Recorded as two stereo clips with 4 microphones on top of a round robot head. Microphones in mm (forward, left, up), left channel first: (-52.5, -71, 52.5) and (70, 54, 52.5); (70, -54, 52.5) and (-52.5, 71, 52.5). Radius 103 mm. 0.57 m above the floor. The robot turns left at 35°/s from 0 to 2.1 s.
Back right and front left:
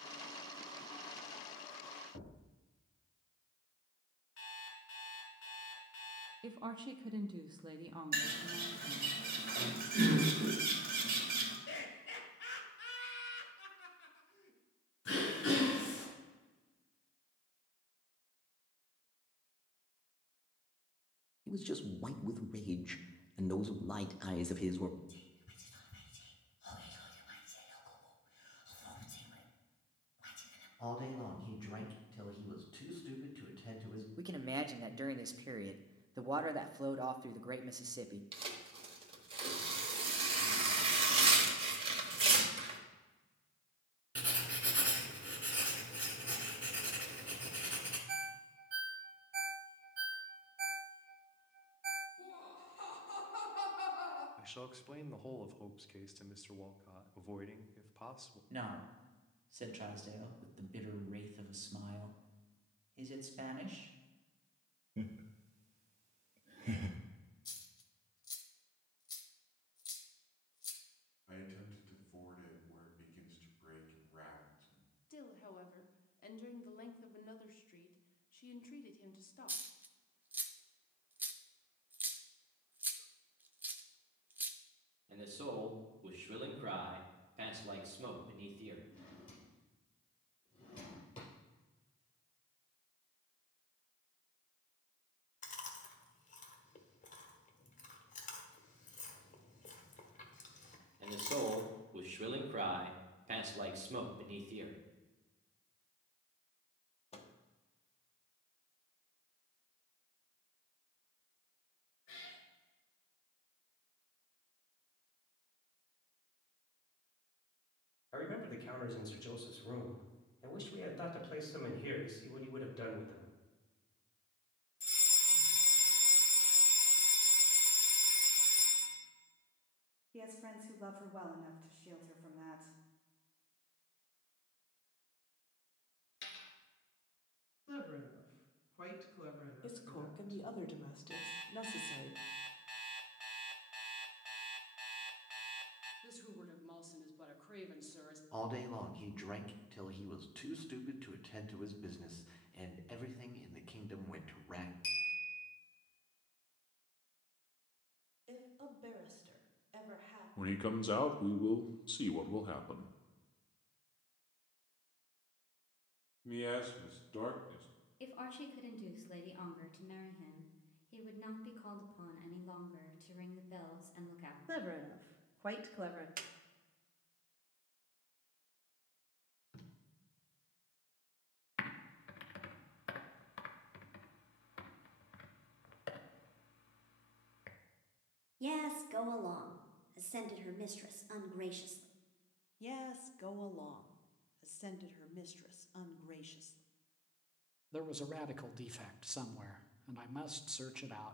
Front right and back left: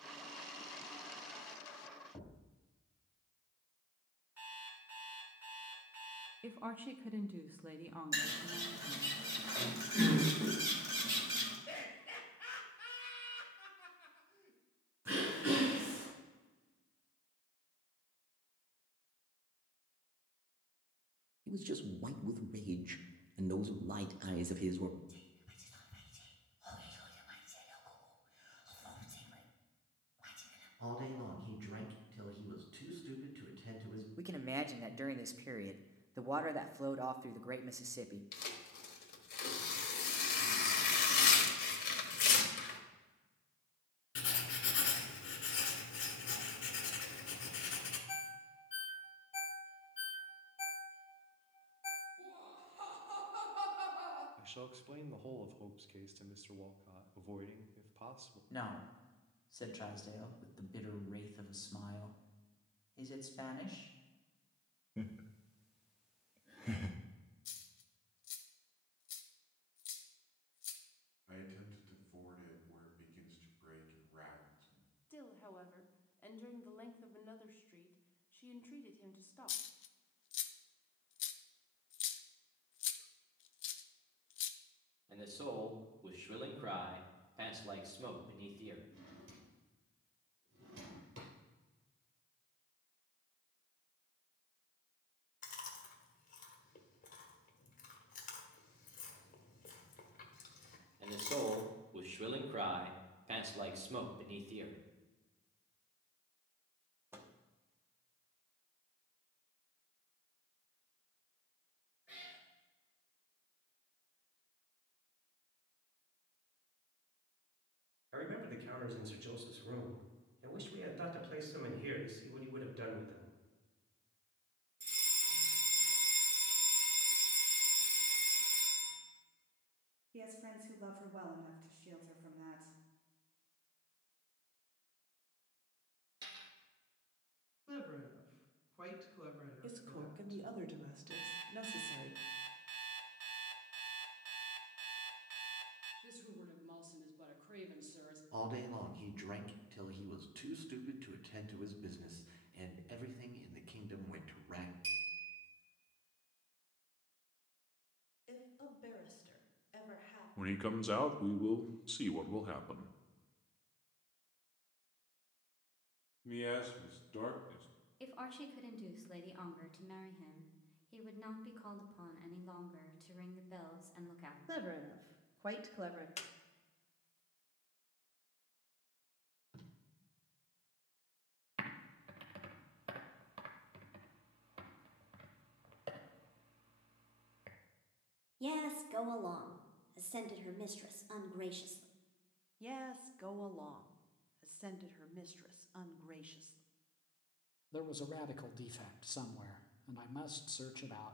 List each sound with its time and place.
2.1 s a thud: 115° right, 1.4 m
4.4 s an alarm clock: 145° right, 2.5 m
6.4 s a woman speaking: 70° left, 0.6 m
8.1 s a bird: 65° left, 2 m
11.7 s laughter: 125° right, 2 m
15.1 s throat clearing: 150° right, 4 m
21.5 s a man speaking: 140° left, 0.8 m
25.1 s whispering: 140° right, 2 m
30.8 s a man speaking: 160° left, 3.5 m
34.2 s a man speaking: 85° left, 0.6 m
38.3 s tearing paper: 15° right, 1.3 m
44.1 s writing: 35° right, 1.9 m
48.1 s a ringtone: 15° left, 0.9 m
52.2 s laughter: 165° right, 2.5 m
54.4 s a man speaking: 140° left, 0.8 m
58.5 s a man speaking: 15° left, 1.4 m
65.0 s laughter: 50° left, 0.8 m
67.5 s a dropped coin: 65° right, 1.0 m
71.3 s a man speaking: 175° left, 4.5 m
75.1 s a woman speaking: 125° right, 1.0 m
79.5 s a dropped coin: 35° right, 0.6 m
85.1 s a man speaking: 75° left, 1.7 m
88.9 s a drawer: 160° left, 3 m
95.4 s chewing: 90° right, 1.5 m
101.0 s a man speaking: 90° left, 1.5 m
107.1 s a microwave: 155° right, 1.1 m
112.1 s a cat meowing: 140° right, 2.5 m
118.1 s a man speaking: 160° left, 2.5 m
124.8 s a fire alarm: straight behind, 3.5 m
130.1 s a woman speaking: 125° left, 1.2 m
136.2 s a dropped coin: 155° right, 2.5 m
137.7 s a woman speaking: 140° right, 3.5 m
139.6 s a woman speaking: 170° left, 1.2 m
141.1 s an alarm clock: 130° left, 1.1 m
146.0 s a woman speaking: 135° left, 1.6 m
148.3 s a man speaking: 140° left, 1.2 m
154.8 s a clink: 165° right, 2 m
158.3 s a woman speaking: 10° right, 1.8 m
160.4 s a man speaking: 130° right, 0.6 m
166.2 s a man speaking: 80° right, 1.0 m
168.0 s a woman speaking: 135° right, 1.5 m
174.5 s a woman speaking: 100° left, 0.9 m
176.2 s a squeak: 5° left, 0.6 m
179.5 s tape being pulled: 165° right, 1.0 m
181.6 s typing on a keyboard: 165° right, 0.6 m
188.4 s a woman speaking: 80° left, 1.1 m
192.6 s a woman speaking: 145° right, 0.7 m
197.7 s a man speaking: 35° right, 0.7 m